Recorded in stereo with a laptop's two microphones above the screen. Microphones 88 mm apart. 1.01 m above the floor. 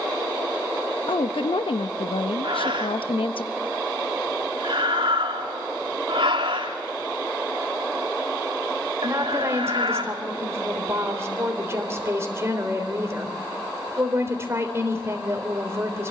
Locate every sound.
1.1 s a woman speaking: 80° left, 0.8 m
2.4 s breathing: 80° right, 2.5 m
9.0 s a woman speaking: 30° right (ahead or behind), 3.5 m